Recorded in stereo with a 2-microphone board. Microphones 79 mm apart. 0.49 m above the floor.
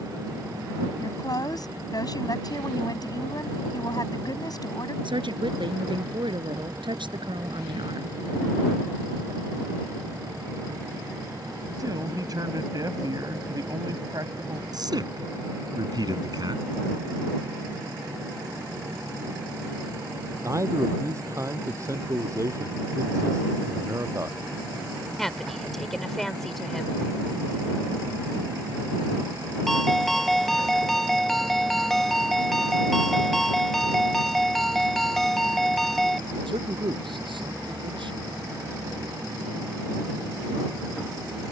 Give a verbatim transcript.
Your clothes, those she left here when you went to England, you will have the goodness to order... Sergeant Whitley, moving forward a little, touched the colonel on the arm. Phil, he turned a deaf ear to the only practical... Sick, repeated the cat. Neither of these kinds of centralization exists in America. Anthony had taken a fancy to him. Certain groups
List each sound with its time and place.
1.0 s a woman speaking: 55° left (ahead or behind)
5.0 s a woman speaking: 80° right
11.8 s a man speaking: 55° right (ahead or behind)
14.7 s a man speaking: 55° right (ahead or behind)
20.4 s a man speaking: 40° right (ahead or behind)
25.2 s a woman speaking: 5° left (ahead or behind)
29.7 s a ringtone: centre (ahead or behind)
36.5 s a man speaking: 85° right